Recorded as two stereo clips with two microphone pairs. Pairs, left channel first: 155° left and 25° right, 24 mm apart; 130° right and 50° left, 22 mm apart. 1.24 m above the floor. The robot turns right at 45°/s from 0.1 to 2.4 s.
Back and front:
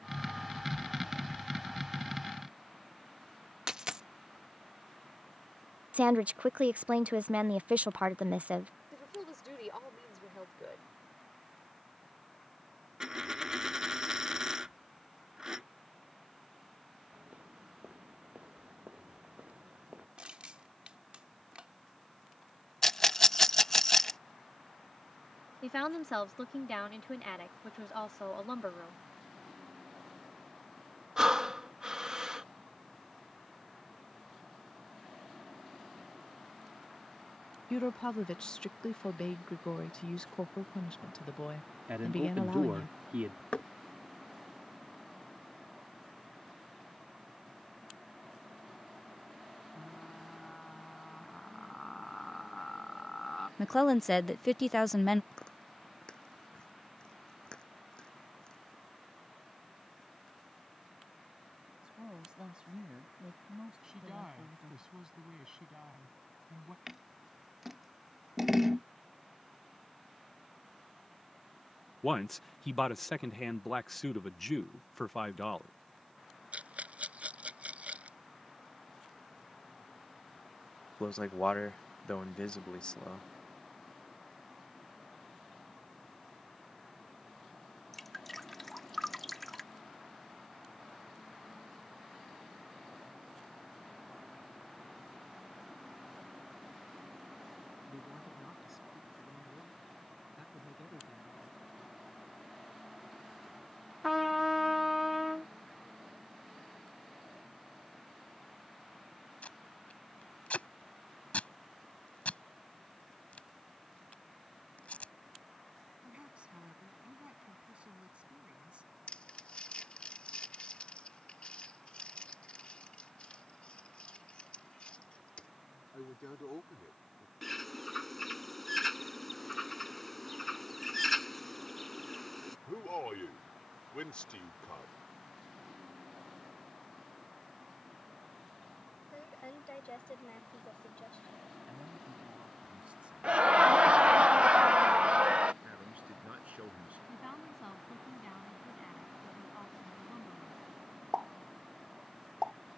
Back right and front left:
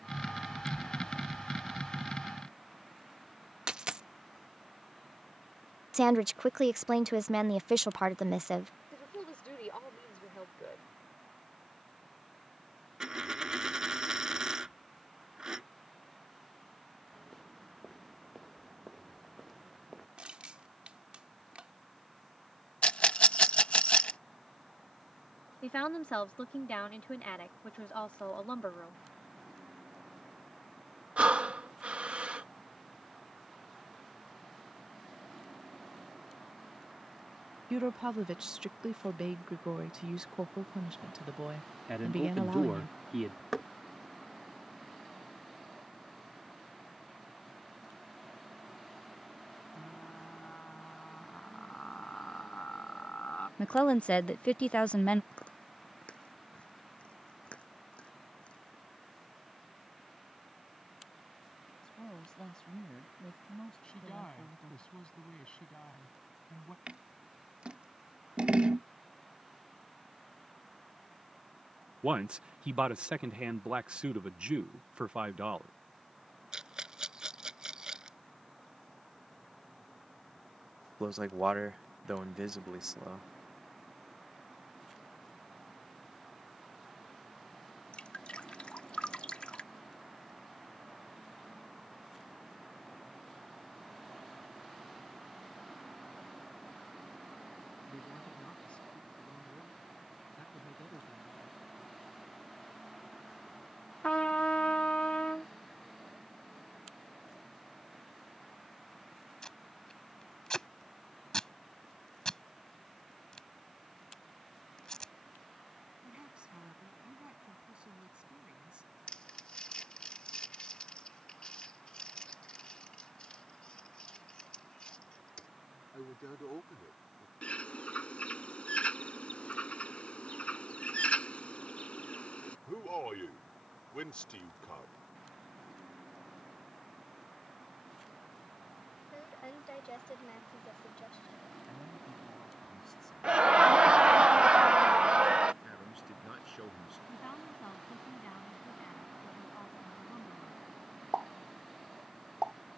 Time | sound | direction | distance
3.7 | a dropped coin | 25° left | ?
5.9 | a woman speaking | 25° right | ?
8.9 | a woman speaking | 120° right | ?
13.0 | a dropped coin | 20° left | ?
17.1 | footsteps | 55° right | ?
20.2 | crushing | 15° left | ?
22.8 | a rattle | 135° right | ?
25.6 | a woman speaking | 130° right | ?
31.2 | breathing | 35° left | ?
37.7 | a woman speaking | 105° left | ?
41.9 | a man speaking | 35° right | ?
43.5 | knocking | 145° left | ?
49.8 | frying | 135° right | ?
53.6 | a woman speaking | 125° right | ?
55.3 | chewing | 155° right | ?
61.8 | a woman speaking | 75° right | ?
63.8 | a woman speaking | 90° right | ?
66.9 | scissors | 55° left | ?
72.0 | a man speaking | 75° left | ?
76.5 | a rattle | 10° right | ?
81.0 | a man speaking | 110° left | ?
87.9 | dripping | 125° right | ?
97.9 | a man speaking | 105° right | ?
104.0 | a trumpet | 115° right | ?
109.4 | tape being pulled | 170° left | ?
116.0 | a woman speaking | 10° left | ?
119.1 | crumpling | 170° right | ?
125.9 | a man speaking | 155° right | ?
127.4 | a bird | 125° right | ?
132.7 | a man speaking | 165° right | ?
139.1 | a woman speaking | 175° right | ?
141.7 | a man speaking | 55° right | ?
143.2 | laughter | 10° left | ?
145.6 | a man speaking | 30° right | ?
147.1 | a woman speaking | 120° right | ?
151.1 | a pop | 15° left | ?